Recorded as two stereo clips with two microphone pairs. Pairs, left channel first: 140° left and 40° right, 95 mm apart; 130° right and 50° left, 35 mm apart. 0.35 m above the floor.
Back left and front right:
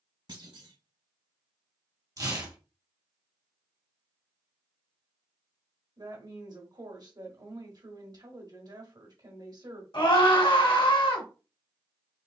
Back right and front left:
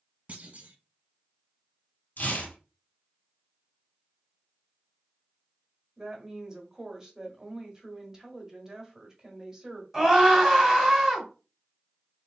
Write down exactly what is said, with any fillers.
That means, of course, that only through intelligent effort can they serve the people. Ah!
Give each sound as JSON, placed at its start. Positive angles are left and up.
{"t": 0.3, "sound": "a clunk", "azimuth_deg": 0, "distance_m": 1.0}
{"t": 2.2, "sound": "tearing paper", "azimuth_deg": -95, "distance_m": 1.7}
{"t": 6.0, "sound": "a woman speaking", "azimuth_deg": -15, "distance_m": 1.4}
{"t": 9.9, "sound": "a scream", "azimuth_deg": 140, "distance_m": 2.0}